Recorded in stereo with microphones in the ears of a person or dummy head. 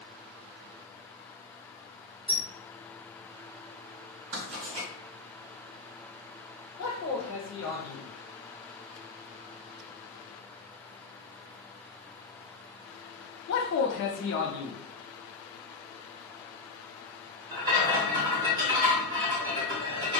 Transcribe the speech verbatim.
What hold has he on you? What hold has he on you?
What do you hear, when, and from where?
2.3 s a squeak: 5° right (ahead or behind), 1.5 m
4.3 s writing: 40° right (ahead or behind), 1.4 m
6.8 s a man speaking: 80° left, 1.2 m
13.5 s a man speaking: 60° left (ahead or behind), 0.7 m
17.5 s a rattle: 20° right (ahead or behind), 0.8 m